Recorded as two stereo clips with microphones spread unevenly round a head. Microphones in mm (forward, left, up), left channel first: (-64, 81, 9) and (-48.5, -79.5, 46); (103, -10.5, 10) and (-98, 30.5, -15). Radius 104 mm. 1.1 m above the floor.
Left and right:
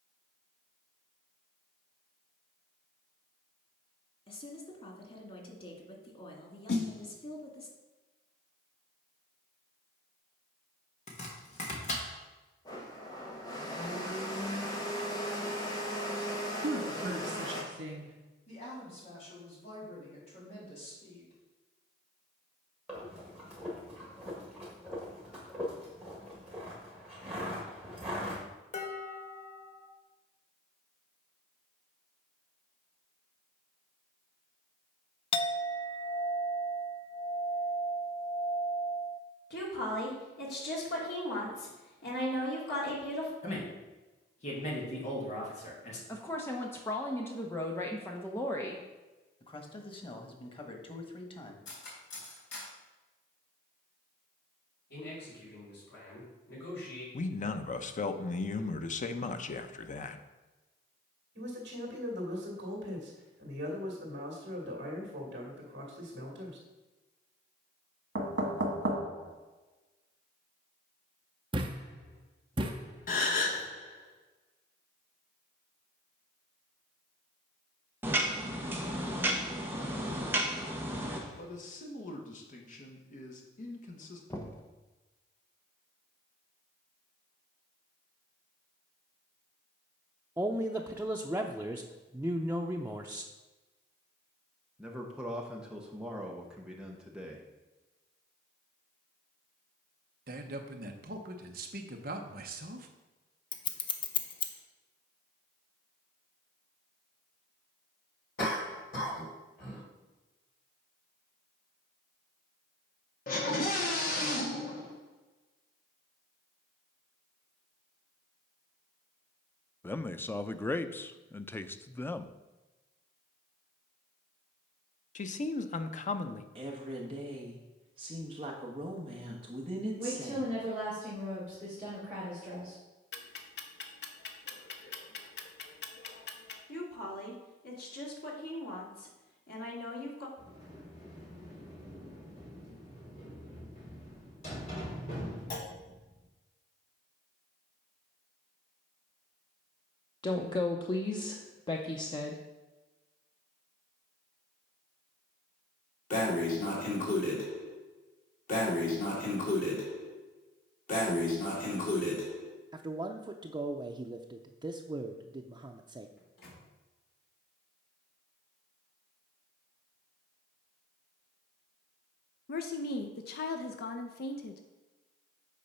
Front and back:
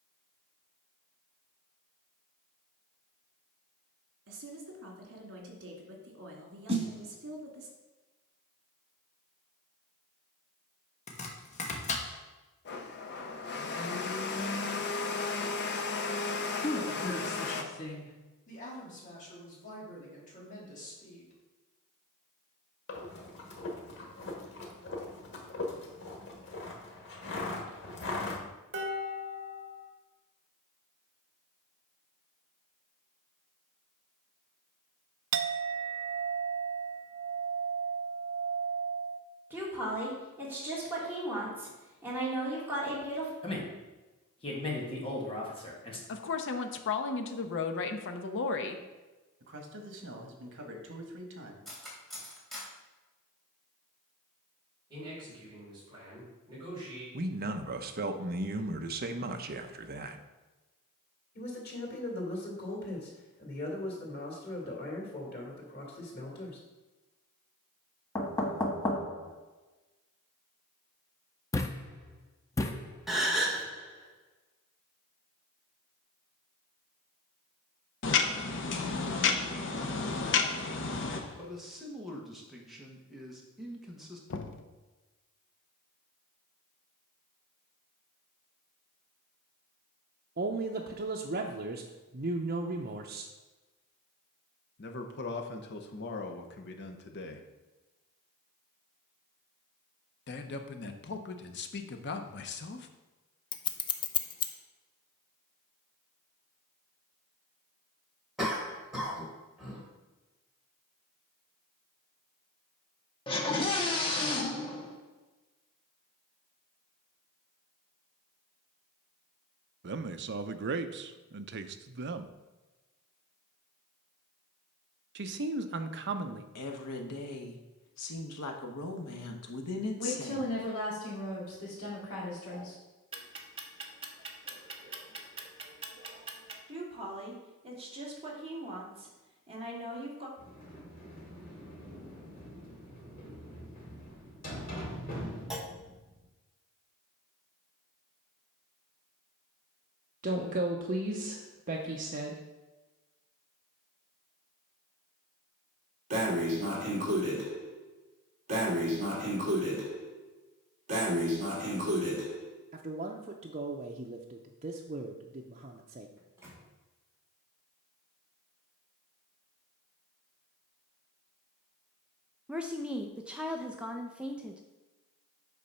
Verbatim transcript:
As soon as the prophet had anointed David with the oil, the young man was filled with the The Atom Smasher was vibrating at tremendous speed. Do, Polly. It's just what he wants. And I know you've got a beautiful... Come in. He admitted the older officer. And of course, I went sprawling into the road right in front of the lorry. The crust of the snow has been covered two or three times. In executing this plan, negotiate... We none of us felt in the humor to say much after that. He was the champion of the Wilson coal pits, and the other was the master of the iron folk down at the Croxley smelters. A similar distinction is inconsistent. Only the pitiless revelers knew no remorse. Never put off until tomorrow what can be done today. Stand up in that pulpit and speak about myself? Then they saw the grapes and tasted them. She seems uncommonly... Every day seems like a romance within itself. Wait till in everlasting robes this Democrat is dressed. You, Polly, it's just what he wants. And I know you've got... Don't go, please, Becky said. Batteries not included. Batteries not included. Batteries not included. After one foot to go away, he lifted. This word did Muhammad say. Mercy me, the child has gone and fainted.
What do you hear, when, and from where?
4.3 s a woman speaking: 145° left, 2 m
6.7 s a snare drum: 105° left, 2.0 m
11.1 s chopping: 45° left, 1.2 m
12.7 s a blender: 25° left, 0.8 m
16.6 s a woman speaking: 70° right, 2 m
18.5 s a woman speaking: 40° left, 3 m
22.9 s breathing: 5° right, 1.4 m
28.7 s dishes clattering: 135° left, 1.8 m
35.3 s a clink: 155° left, 0.7 m
39.5 s a woman speaking: 90° left, 2.5 m
43.4 s a man speaking: 55° left, 2 m
46.1 s a woman speaking: 20° left, 0.8 m
49.4 s a man speaking: 145° left, 1.6 m
51.6 s cutlery clinking: 75° left, 3 m
54.9 s a man speaking: 100° left, 3.5 m
57.1 s a man speaking: 130° left, 0.7 m
61.4 s a man speaking: 55° right, 2.5 m
68.2 s knocking: 80° right, 1.5 m
71.5 s a thud: 70° right, 0.6 m
73.1 s a gasp: 85° left, 1.4 m
78.0 s ticking: straight ahead, 0.9 m
81.3 s a man speaking: 85° left, 1.3 m
84.3 s knocking: 20° left, 0.7 m
90.4 s a man speaking: 170° right, 0.6 m
94.8 s a man speaking: 10° left, 0.9 m
100.3 s a man speaking: 45° right, 0.8 m
103.5 s scissors: 55° left, 0.6 m
108.4 s a cough: 80° left, 4 m
113.3 s a scream: 55° left, 1.8 m
119.8 s a man speaking: 165° left, 0.5 m
125.2 s a man speaking: 135° left, 0.7 m
126.5 s a woman speaking: 20° right, 1.2 m
130.0 s a woman speaking: straight ahead, 2.5 m
133.1 s ticking: 105° left, 0.9 m
136.7 s a woman speaking: 105° left, 2 m
140.4 s a sliding door: 35° left, 2.5 m
145.5 s a clunk: 85° left, 1.2 m
150.2 s a woman speaking: 140° left, 0.7 m
156.1 s breathing: 120° left, 2.5 m
162.7 s a man speaking: 155° right, 0.5 m
166.2 s a microwave: 90° left, 2 m
172.5 s a woman speaking: 85° left, 0.6 m